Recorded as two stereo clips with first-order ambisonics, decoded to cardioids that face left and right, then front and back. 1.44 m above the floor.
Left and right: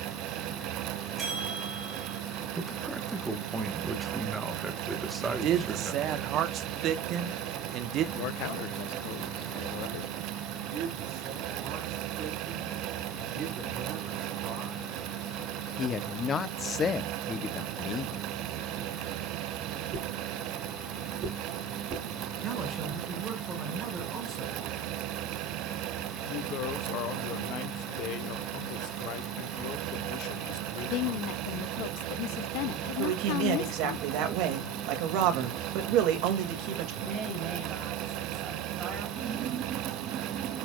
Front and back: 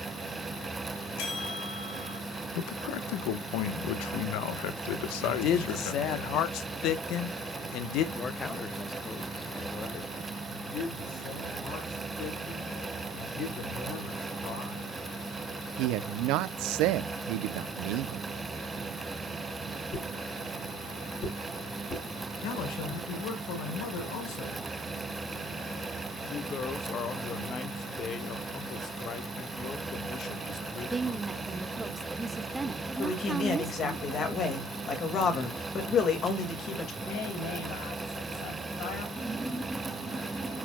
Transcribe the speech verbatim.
At the practical point at which we now have to decide. Did the sad hearts thicken and didn't work out? Did the sad hearts thicken? Did the murmurs rise? He had not said he did not mean it. Now I shall have to work for my mother also. You girls are on your ninth day of Uncle's strike before the bishop is free. Bingley met from the hopes that Missus Bennet had not came in exactly that way, like a robber, but really only to keep a... Nay, nay,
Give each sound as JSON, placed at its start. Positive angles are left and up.
{"t": 1.2, "sound": "a bell", "azimuth_deg": -5, "distance_m": 4.0}
{"t": 2.5, "sound": "a man speaking", "azimuth_deg": -10, "distance_m": 1.3}
{"t": 5.2, "sound": "a man speaking", "azimuth_deg": -40, "distance_m": 1.0}
{"t": 8.2, "sound": "a man speaking", "azimuth_deg": 70, "distance_m": 0.7}
{"t": 10.5, "sound": "a man speaking", "azimuth_deg": -50, "distance_m": 4.5}
{"t": 15.8, "sound": "a man speaking", "azimuth_deg": 155, "distance_m": 0.6}
{"t": 19.9, "sound": "a whoosh", "azimuth_deg": -15, "distance_m": 5.0}
{"t": 22.4, "sound": "a man speaking", "azimuth_deg": -20, "distance_m": 5.0}
{"t": 26.2, "sound": "a woman speaking", "azimuth_deg": 60, "distance_m": 1.0}
{"t": 30.9, "sound": "a woman speaking", "azimuth_deg": 100, "distance_m": 0.6}
{"t": 33.0, "sound": "a man speaking", "azimuth_deg": -60, "distance_m": 2.5}
{"t": 37.0, "sound": "a woman speaking", "azimuth_deg": -25, "distance_m": 6.0}
{"t": 39.1, "sound": "a splash", "azimuth_deg": -105, "distance_m": 1.2}